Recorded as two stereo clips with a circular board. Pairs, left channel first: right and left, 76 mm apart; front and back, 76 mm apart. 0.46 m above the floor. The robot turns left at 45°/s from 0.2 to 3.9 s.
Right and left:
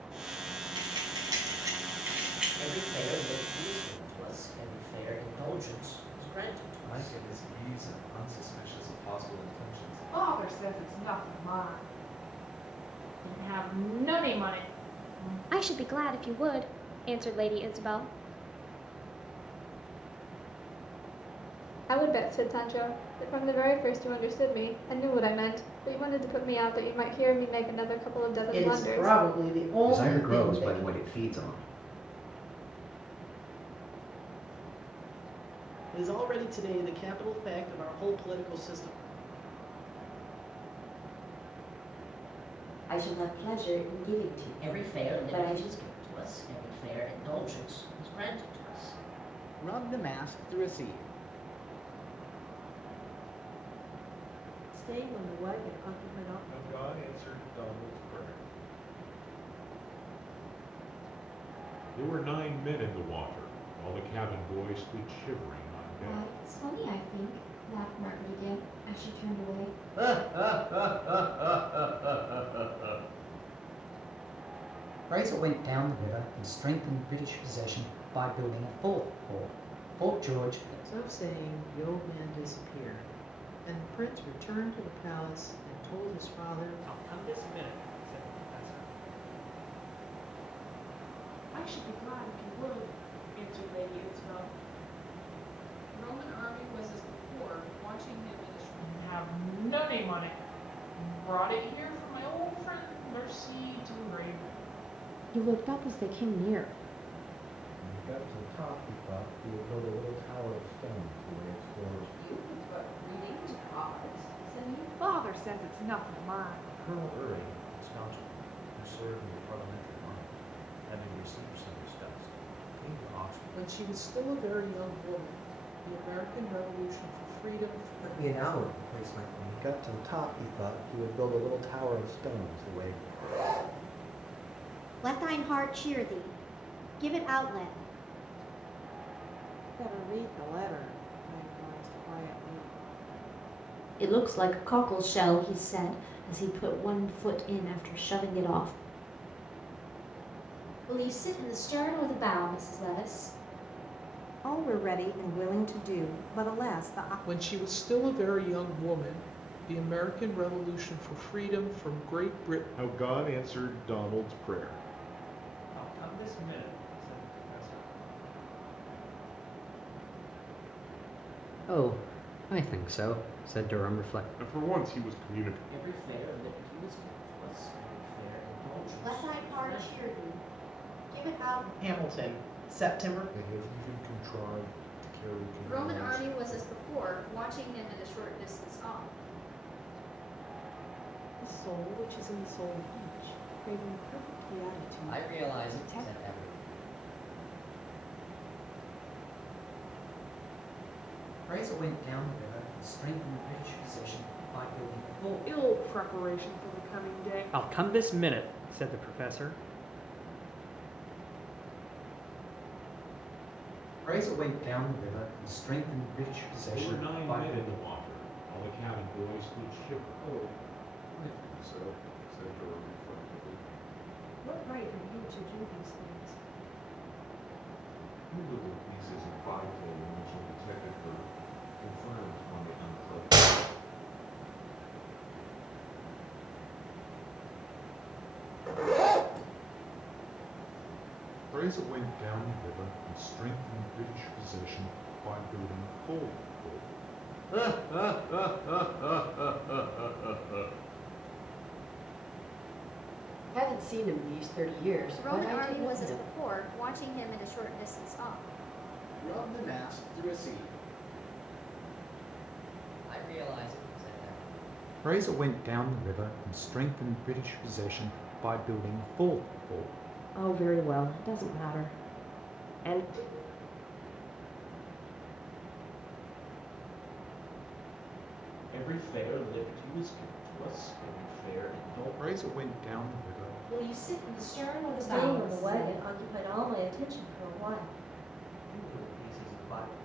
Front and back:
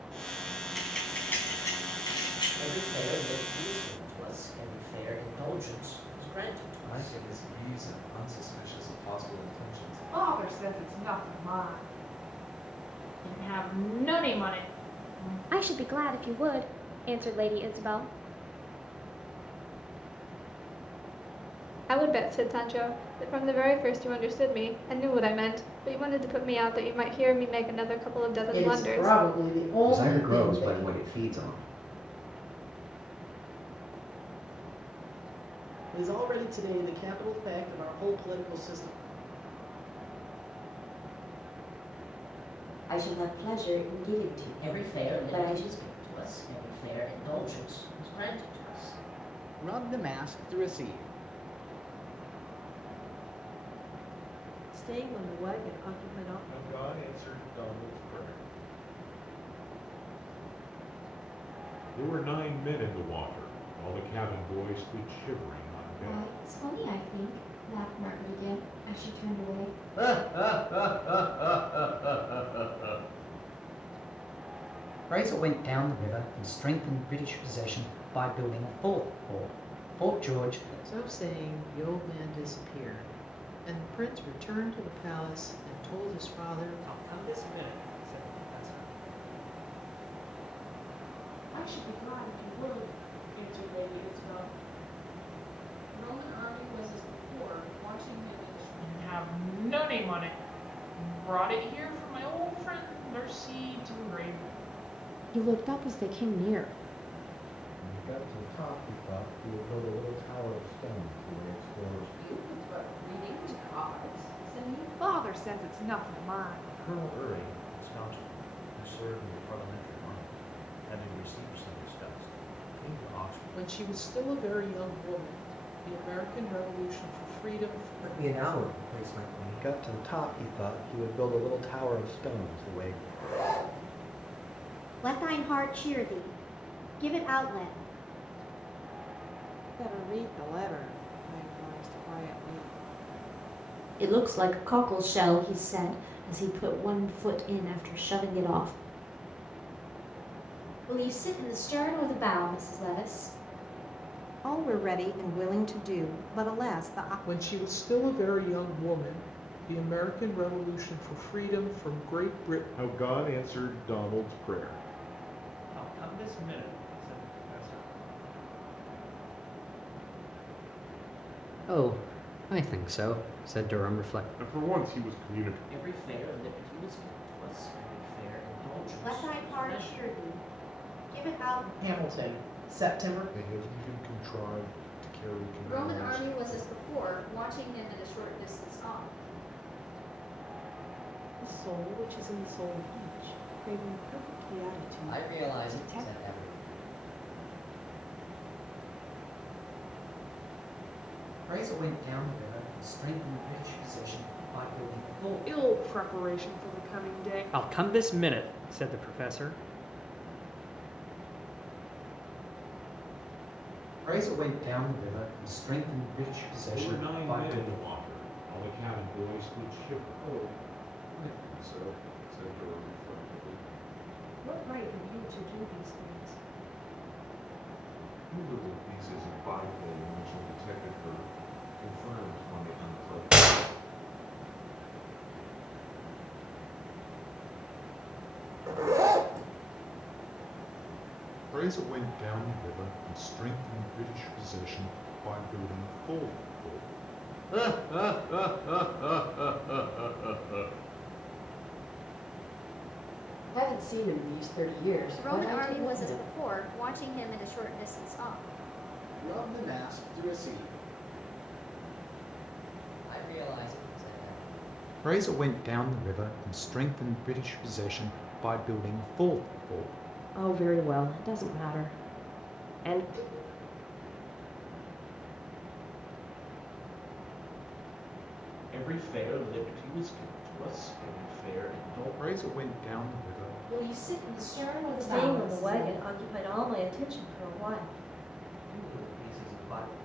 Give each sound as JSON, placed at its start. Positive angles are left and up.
{"t": 0.8, "sound": "keys jangling", "azimuth_deg": 90, "distance_m": 3.0}
{"t": 2.6, "sound": "a man speaking", "azimuth_deg": -170, "distance_m": 2.5}
{"t": 6.8, "sound": "a man speaking", "azimuth_deg": -35, "distance_m": 3.0}
{"t": 10.1, "sound": "a woman speaking", "azimuth_deg": -120, "distance_m": 3.5}
{"t": 13.2, "sound": "a woman speaking", "azimuth_deg": 60, "distance_m": 1.2}
{"t": 15.5, "sound": "a woman speaking", "azimuth_deg": 165, "distance_m": 0.7}
{"t": 21.9, "sound": "a woman speaking", "azimuth_deg": -95, "distance_m": 1.1}
{"t": 28.5, "sound": "a woman speaking", "azimuth_deg": 10, "distance_m": 2.0}
{"t": 29.9, "sound": "a man speaking", "azimuth_deg": -155, "distance_m": 5.5}
{"t": 35.9, "sound": "a man speaking", "azimuth_deg": 180, "distance_m": 1.4}
{"t": 42.9, "sound": "a woman speaking", "azimuth_deg": -35, "distance_m": 2.5}
{"t": 44.6, "sound": "a man speaking", "azimuth_deg": -5, "distance_m": 3.5}
{"t": 49.6, "sound": "a man speaking", "azimuth_deg": -125, "distance_m": 0.9}
{"t": 54.7, "sound": "a woman speaking", "azimuth_deg": 100, "distance_m": 1.2}
{"t": 56.5, "sound": "a man speaking", "azimuth_deg": -40, "distance_m": 2.0}
{"t": 62.0, "sound": "a man speaking", "azimuth_deg": -10, "distance_m": 1.2}
{"t": 66.0, "sound": "a woman speaking", "azimuth_deg": -40, "distance_m": 3.0}
{"t": 70.0, "sound": "laughter", "azimuth_deg": 45, "distance_m": 2.5}
{"t": 75.1, "sound": "a man speaking", "azimuth_deg": 70, "distance_m": 2.0}
{"t": 80.8, "sound": "a woman speaking", "azimuth_deg": -75, "distance_m": 1.5}
{"t": 86.9, "sound": "a man speaking", "azimuth_deg": 150, "distance_m": 1.7}
{"t": 91.5, "sound": "a woman speaking", "azimuth_deg": -10, "distance_m": 4.0}
{"t": 95.9, "sound": "a woman speaking", "azimuth_deg": -175, "distance_m": 3.5}
{"t": 98.8, "sound": "a woman speaking", "azimuth_deg": -95, "distance_m": 2.5}
{"t": 105.3, "sound": "a woman speaking", "azimuth_deg": 115, "distance_m": 0.7}
{"t": 107.8, "sound": "a man speaking", "azimuth_deg": 25, "distance_m": 1.7}
{"t": 112.2, "sound": "a woman speaking", "azimuth_deg": -115, "distance_m": 5.0}
{"t": 115.0, "sound": "a woman speaking", "azimuth_deg": 110, "distance_m": 0.9}
{"t": 116.8, "sound": "a man speaking", "azimuth_deg": 55, "distance_m": 1.5}
{"t": 123.5, "sound": "a woman speaking", "azimuth_deg": 75, "distance_m": 1.4}
{"t": 128.0, "sound": "a man speaking", "azimuth_deg": -125, "distance_m": 3.0}
{"t": 129.3, "sound": "a man speaking", "azimuth_deg": 70, "distance_m": 1.3}
{"t": 133.1, "sound": "a zipper", "azimuth_deg": 50, "distance_m": 3.5}
{"t": 135.0, "sound": "a woman speaking", "azimuth_deg": -10, "distance_m": 1.0}
{"t": 139.8, "sound": "a woman speaking", "azimuth_deg": 110, "distance_m": 0.8}
{"t": 144.0, "sound": "a woman speaking", "azimuth_deg": -140, "distance_m": 1.2}
{"t": 150.9, "sound": "a woman speaking", "azimuth_deg": -50, "distance_m": 2.5}
{"t": 154.4, "sound": "a woman speaking", "azimuth_deg": -85, "distance_m": 1.0}
{"t": 157.3, "sound": "a woman speaking", "azimuth_deg": -5, "distance_m": 1.2}
{"t": 162.8, "sound": "a man speaking", "azimuth_deg": -10, "distance_m": 0.8}
{"t": 165.8, "sound": "a man speaking", "azimuth_deg": -110, "distance_m": 2.5}
{"t": 171.7, "sound": "a man speaking", "azimuth_deg": -95, "distance_m": 0.7}
{"t": 174.4, "sound": "a man speaking", "azimuth_deg": -160, "distance_m": 1.0}
{"t": 175.7, "sound": "a man speaking", "azimuth_deg": 85, "distance_m": 3.5}
{"t": 179.0, "sound": "a woman speaking", "azimuth_deg": 65, "distance_m": 3.0}
{"t": 181.8, "sound": "a woman speaking", "azimuth_deg": 170, "distance_m": 2.5}
{"t": 183.3, "sound": "a man speaking", "azimuth_deg": 70, "distance_m": 1.4}
{"t": 185.6, "sound": "a woman speaking", "azimuth_deg": -10, "distance_m": 4.5}
{"t": 191.4, "sound": "a woman speaking", "azimuth_deg": -130, "distance_m": 1.0}
{"t": 195.1, "sound": "a man speaking", "azimuth_deg": -25, "distance_m": 2.5}
{"t": 201.5, "sound": "a man speaking", "azimuth_deg": -145, "distance_m": 4.5}
{"t": 205.5, "sound": "a woman speaking", "azimuth_deg": -70, "distance_m": 1.1}
{"t": 207.5, "sound": "a man speaking", "azimuth_deg": 120, "distance_m": 0.7}
{"t": 214.1, "sound": "a man speaking", "azimuth_deg": -145, "distance_m": 6.0}
{"t": 216.7, "sound": "a man speaking", "azimuth_deg": -130, "distance_m": 3.5}
{"t": 220.2, "sound": "a man speaking", "azimuth_deg": -135, "distance_m": 4.5}
{"t": 224.4, "sound": "a woman speaking", "azimuth_deg": -135, "distance_m": 5.0}
{"t": 228.3, "sound": "a man speaking", "azimuth_deg": -90, "distance_m": 4.0}
{"t": 233.3, "sound": "a gunshot", "azimuth_deg": 100, "distance_m": 1.3}
{"t": 238.7, "sound": "a zipper", "azimuth_deg": -175, "distance_m": 1.0}
{"t": 241.5, "sound": "a man speaking", "azimuth_deg": 90, "distance_m": 1.2}
{"t": 247.5, "sound": "laughter", "azimuth_deg": -65, "distance_m": 1.1}
{"t": 253.5, "sound": "a woman speaking", "azimuth_deg": 15, "distance_m": 2.0}
{"t": 255.2, "sound": "a woman speaking", "azimuth_deg": -50, "distance_m": 1.0}
{"t": 259.2, "sound": "a man speaking", "azimuth_deg": -145, "distance_m": 6.0}
{"t": 263.0, "sound": "a man speaking", "azimuth_deg": 20, "distance_m": 2.0}
{"t": 265.0, "sound": "a man speaking", "azimuth_deg": 90, "distance_m": 0.8}
{"t": 270.4, "sound": "a woman speaking", "azimuth_deg": -70, "distance_m": 0.7}
{"t": 273.1, "sound": "a cowbell", "azimuth_deg": -125, "distance_m": 3.0}
{"t": 278.7, "sound": "a man speaking", "azimuth_deg": -95, "distance_m": 4.0}
{"t": 282.2, "sound": "a man speaking", "azimuth_deg": 25, "distance_m": 1.0}
{"t": 283.7, "sound": "a woman speaking", "azimuth_deg": -160, "distance_m": 3.0}
{"t": 285.0, "sound": "a woman speaking", "azimuth_deg": 100, "distance_m": 2.5}
{"t": 288.7, "sound": "a man speaking", "azimuth_deg": -110, "distance_m": 4.0}